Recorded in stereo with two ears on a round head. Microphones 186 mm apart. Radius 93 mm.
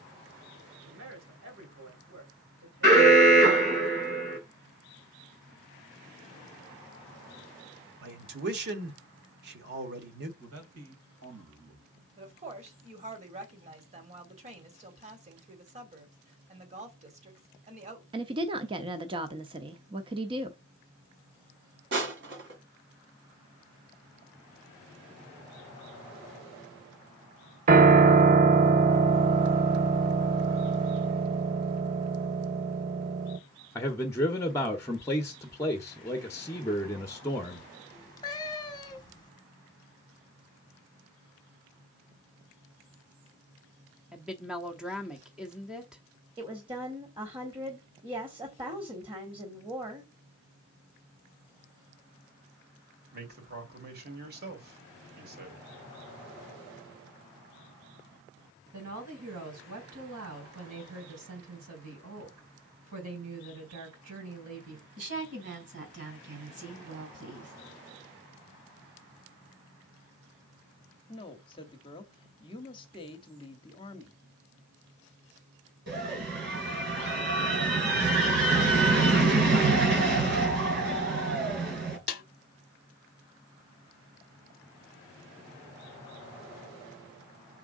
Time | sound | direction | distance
0.8 | a man speaking | 65° right (ahead or behind) | 3.5 m
2.8 | an alarm | 50° right (ahead or behind) | 3.5 m
8.0 | a man speaking | 50° right (ahead or behind) | 1.2 m
10.4 | a man speaking | 70° right (ahead or behind) | 2.5 m
12.2 | a woman speaking | 35° right (ahead or behind) | 1.8 m
18.1 | a woman speaking | 25° right (ahead or behind) | 0.7 m
21.9 | crushing | 55° right (ahead or behind) | 1.9 m
27.7 | a piano | 35° right (ahead or behind) | 0.5 m
33.8 | a man speaking | 10° left (ahead or behind) | 0.7 m
37.9 | a cat meowing | 20° left (ahead or behind) | 0.9 m
44.1 | a woman speaking | 5° right (ahead or behind) | 1.0 m
46.4 | a woman speaking | 25° right (ahead or behind) | 1.6 m
53.1 | a man speaking | 45° right (ahead or behind) | 2 m
58.7 | a woman speaking | 75° right (ahead or behind) | 5 m
65.0 | a woman speaking | 60° right (ahead or behind) | 3.5 m
71.1 | a woman speaking | 20° left (ahead or behind) | 1.1 m
75.9 | a scream | 55° right (ahead or behind) | 4.5 m
82.1 | a snare drum | 45° left (ahead or behind) | 1.0 m